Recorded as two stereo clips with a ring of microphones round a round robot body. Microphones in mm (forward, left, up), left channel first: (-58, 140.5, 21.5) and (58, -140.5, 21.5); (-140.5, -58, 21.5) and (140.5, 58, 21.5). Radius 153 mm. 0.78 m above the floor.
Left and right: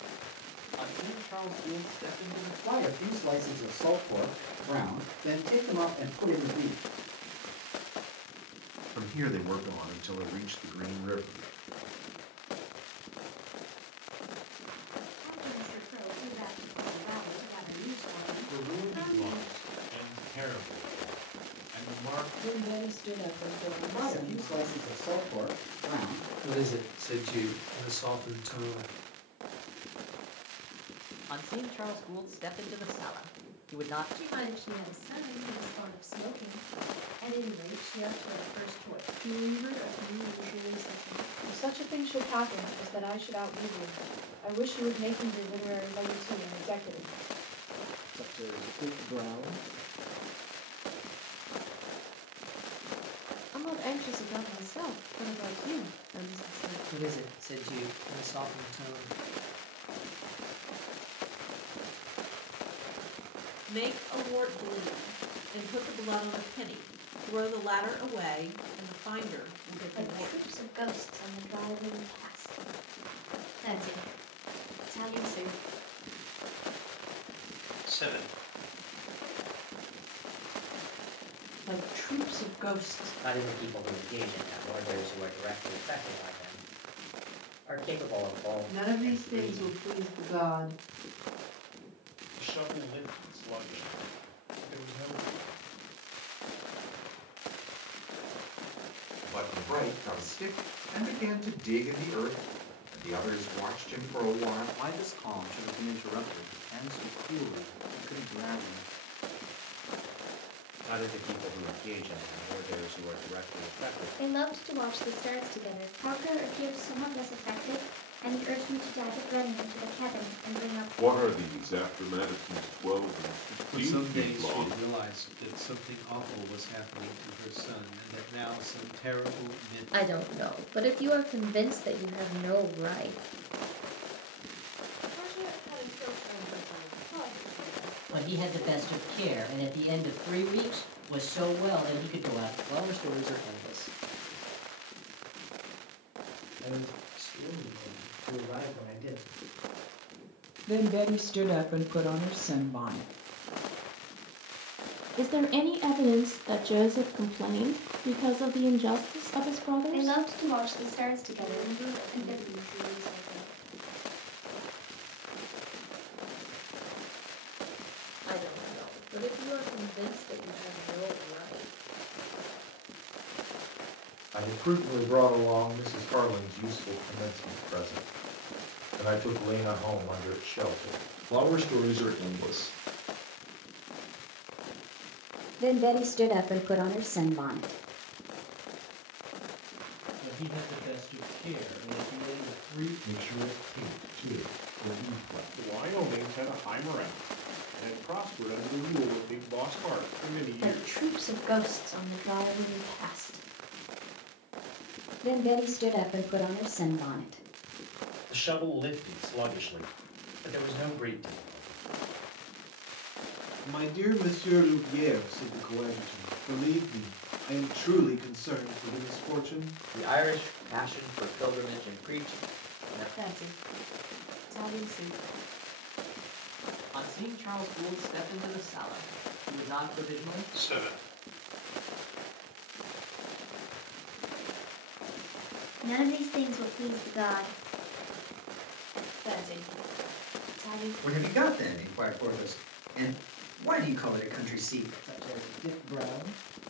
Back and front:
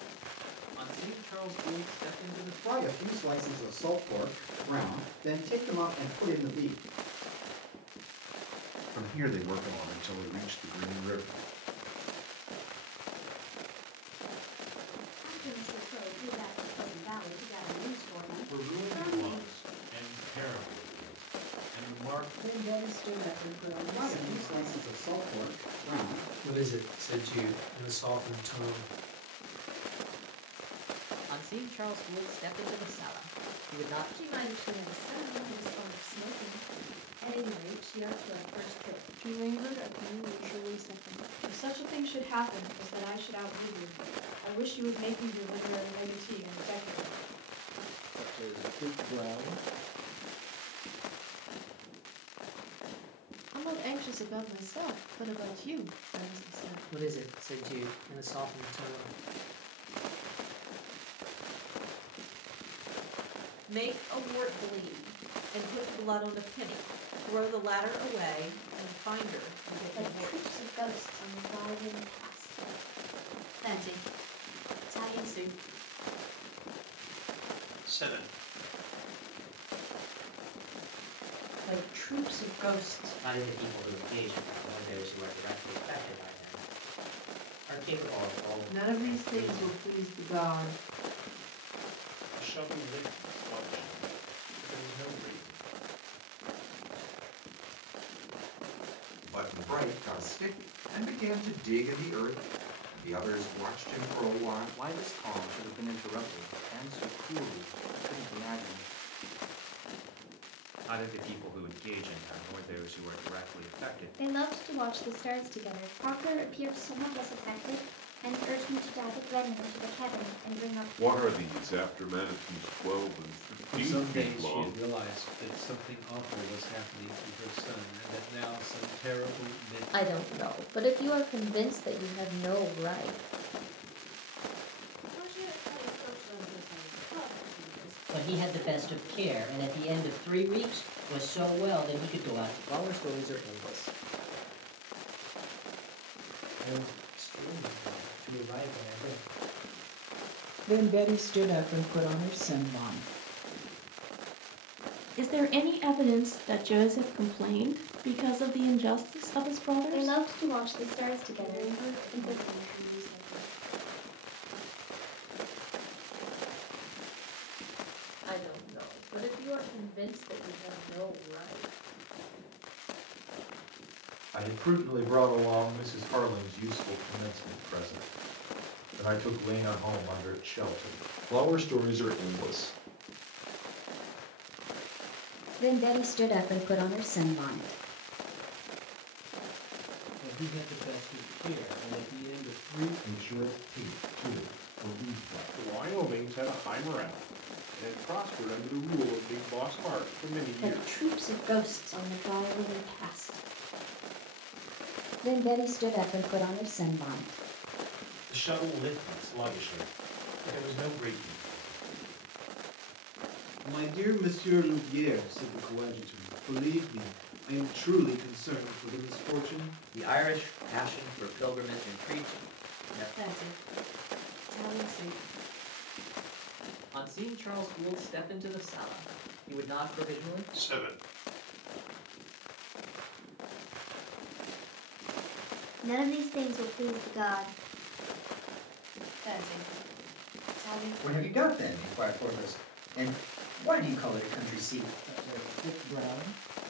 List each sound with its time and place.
0.8 s a man speaking: 50° left, 1.3 m; by 2.5 s 25° right, 1.8 m
2.6 s a man speaking: 30° right, 2 m
8.9 s a man speaking: 25° right, 0.9 m
15.2 s a woman speaking: 85° right, 1.5 m
18.5 s a man speaking: 5° right, 2 m
22.4 s a woman speaking: 50° left, 1.0 m
23.9 s a man speaking: 55° left, 1.2 m
26.4 s a man speaking: 25° left, 2.5 m
31.3 s a man speaking: 35° left, 0.5 m
34.1 s a woman speaking: 30° right, 1.2 m
39.2 s a woman speaking: 65° right, 0.5 m
41.5 s a woman speaking: 5° left, 2.5 m
48.1 s a man speaking: 10° right, 0.6 m
53.5 s a woman speaking: 40° left, 0.6 m
56.9 s a man speaking: 45° right, 0.7 m
63.7 s a woman speaking: 10° right, 0.9 m
70.0 s a woman speaking: 75° right, 1.6 m
73.6 s a woman speaking: 60° left, 1.0 m
77.9 s a man speaking: 70° left, 0.7 m
81.7 s a woman speaking: 35° left, 1.8 m
83.2 s a man speaking: 5° left, 2 m
88.7 s a woman speaking: 60° right, 2 m
92.4 s a man speaking: 50° right, 2 m
99.2 s a man speaking: 20° left, 1.8 m
104.8 s a man speaking: 115° left, 0.7 m
110.9 s a man speaking: 5° right, 0.8 m
114.2 s a woman speaking: 160° left, 0.7 m
116.0 s a woman speaking: 25° right, 2.5 m
121.0 s a man speaking: straight ahead, 1.1 m
123.7 s a man speaking: 70° right, 1.0 m
129.9 s a woman speaking: 95° right, 0.5 m
135.1 s a woman speaking: 20° right, 3 m
138.1 s a man speaking: 45° right, 1.6 m
142.7 s a man speaking: 85° right, 0.5 m
146.6 s a man speaking: 10° right, 2.5 m
150.7 s a woman speaking: 15° right, 0.8 m
155.2 s a woman speaking: 5° right, 0.5 m
159.9 s a woman speaking: 85° right, 1.1 m
161.3 s a woman speaking: 15° left, 2 m
168.3 s a woman speaking: 15° right, 1.6 m
174.3 s a man speaking: straight ahead, 1.2 m
181.3 s a man speaking: 70° right, 1.0 m
185.6 s a woman speaking: 145° right, 0.6 m
190.2 s a man speaking: 100° right, 1.3 m
193.0 s a man speaking: 80° right, 1.9 m
195.6 s a man speaking: 70° right, 1.0 m
200.6 s a woman speaking: 50° right, 1.4 m
205.2 s a woman speaking: 145° left, 0.7 m
208.3 s a man speaking: 20° right, 3 m
213.6 s a man speaking: 40° left, 1.2 m
219.9 s a man speaking: 135° right, 0.8 m
223.2 s a woman speaking: 10° left, 1.0 m
226.9 s a man speaking: 35° right, 1.6 m
230.5 s a man speaking: 10° right, 2 m
235.8 s a woman speaking: 105° left, 0.6 m
239.2 s a woman speaking: 10° left, 2.5 m
241.0 s a man speaking: 85° right, 1.4 m
245.0 s a man speaking: 75° left, 1.2 m